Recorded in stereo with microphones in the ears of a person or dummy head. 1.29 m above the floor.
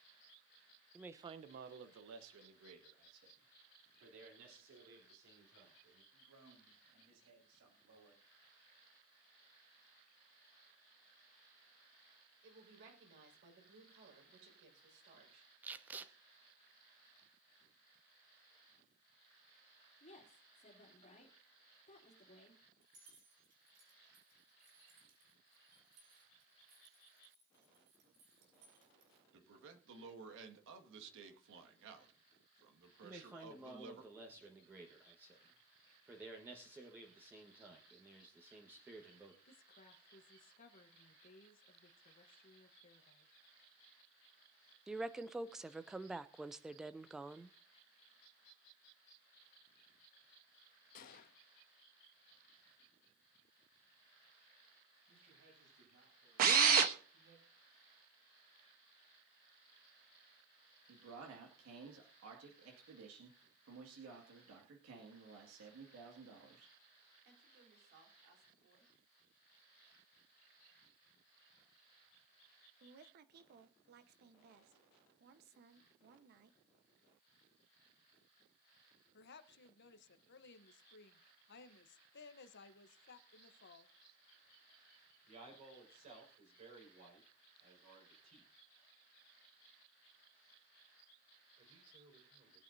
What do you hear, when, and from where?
0.9 s a man speaking: centre (ahead or behind), 0.8 m; by 6.0 s 75° right (ahead or behind), 5 m
6.1 s a man speaking: 85° right, 7.5 m
12.4 s a woman speaking: 65° right (ahead or behind), 5.5 m
15.6 s tape being pulled: 10° right (ahead or behind), 0.7 m
20.0 s a woman speaking: 40° left (ahead or behind), 3 m
22.8 s keys jangling: 60° right (ahead or behind), 7.5 m
29.3 s a man speaking: 70° right (ahead or behind), 1.9 m
33.0 s a man speaking: 10° right (ahead or behind), 1.3 m
39.5 s a woman speaking: 45° left (ahead or behind), 1.2 m
44.9 s a woman speaking: centre (ahead or behind), 0.5 m
51.0 s a gunshot: 40° left (ahead or behind), 0.8 m
55.1 s a man speaking: 75° right (ahead or behind), 9.5 m
56.4 s a drill: 50° right (ahead or behind), 1.0 m
60.9 s a man speaking: 80° right, 2 m
67.2 s a woman speaking: 50° right (ahead or behind), 4.5 m
72.8 s a woman speaking: 45° right (ahead or behind), 1.1 m
79.1 s a woman speaking: 60° left (ahead or behind), 1.0 m
85.3 s a man speaking: 40° right (ahead or behind), 5 m
91.6 s a man speaking: 40° right (ahead or behind), 4 m